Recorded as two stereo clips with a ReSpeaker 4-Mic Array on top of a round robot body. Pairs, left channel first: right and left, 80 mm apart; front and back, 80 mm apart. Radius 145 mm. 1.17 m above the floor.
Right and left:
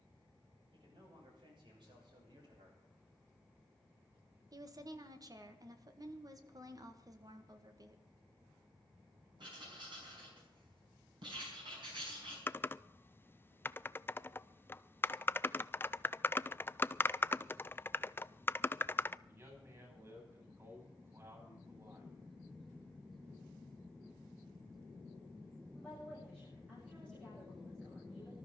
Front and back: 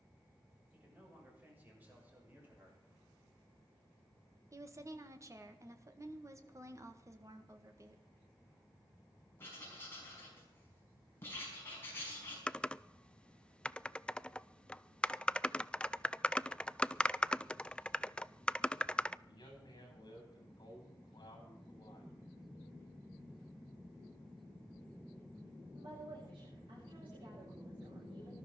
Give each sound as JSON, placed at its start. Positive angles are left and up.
{"t": 0.7, "sound": "a man speaking", "azimuth_deg": 110, "distance_m": 8.0}
{"t": 4.5, "sound": "a woman speaking", "azimuth_deg": 130, "distance_m": 1.8}
{"t": 9.4, "sound": "writing", "azimuth_deg": 65, "distance_m": 5.0}
{"t": 12.5, "sound": "typing on a keyboard", "azimuth_deg": -65, "distance_m": 0.6}
{"t": 19.3, "sound": "a man speaking", "azimuth_deg": 35, "distance_m": 9.5}
{"t": 25.8, "sound": "a woman speaking", "azimuth_deg": 165, "distance_m": 6.5}